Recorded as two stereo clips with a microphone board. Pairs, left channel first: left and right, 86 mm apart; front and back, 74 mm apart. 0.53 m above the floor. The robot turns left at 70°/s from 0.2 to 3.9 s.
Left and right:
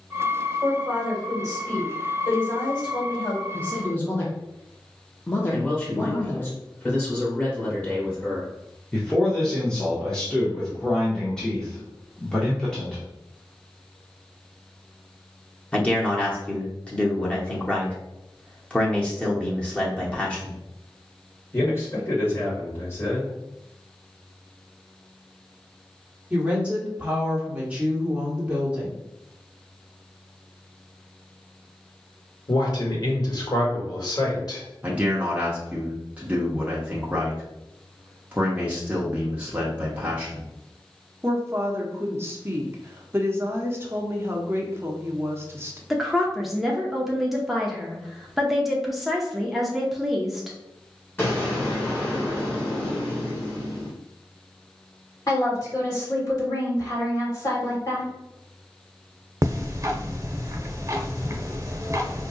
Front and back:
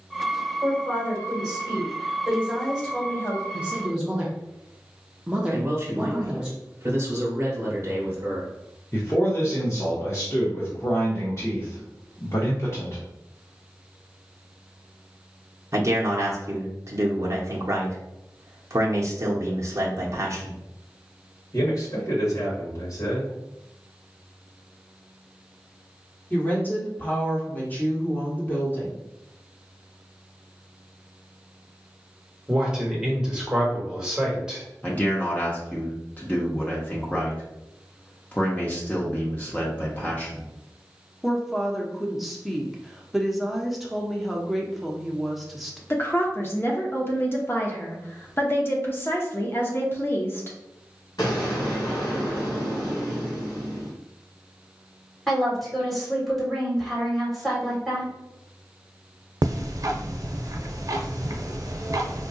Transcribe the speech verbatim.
Her father couldn't speak, but his eyes told me how listen to his mother. Mother in Welsh binoculars, for this was a red-letter day with her. Before this insult I stood with grinding teeth, but impotent. I dare not ask you to do what I think right, for I may still be misled by passion. The unexpected has happened, I said. He rented power from a Jew who owned the building. What an indescribable sight. I dare not ask you to do what I think right, for I may still be misled by passion. Poor father couldn't speak, but his eyes told me how grateful he was to st- The croppers never openly defied her, but they did precisely as they pleased. I love to go to sleep with the rain pattering outside like that.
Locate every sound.
0.6 s a woman speaking: 125° right, 1.8 m; by 3.4 s 40° left, 1.8 m
3.5 s a man speaking: 145° left, 0.7 m; by 6.5 s 120° left, 0.7 m
5.5 s a man speaking: 155° left, 1.4 m
8.9 s a man speaking: 15° left, 1.0 m
15.7 s a man speaking: 160° left, 0.8 m
21.5 s a man speaking: 35° left, 1.7 m
26.3 s a woman speaking: 30° right, 1.4 m
32.5 s a man speaking: 105° left, 1.2 m
34.8 s a man speaking: 40° right, 0.9 m
41.2 s a woman speaking: 95° right, 0.7 m
45.9 s a woman speaking: 5° right, 0.8 m
51.2 s an explosion: 25° left, 2.0 m
55.3 s a woman speaking: 85° left, 1.7 m
59.4 s ticking: 140° right, 0.6 m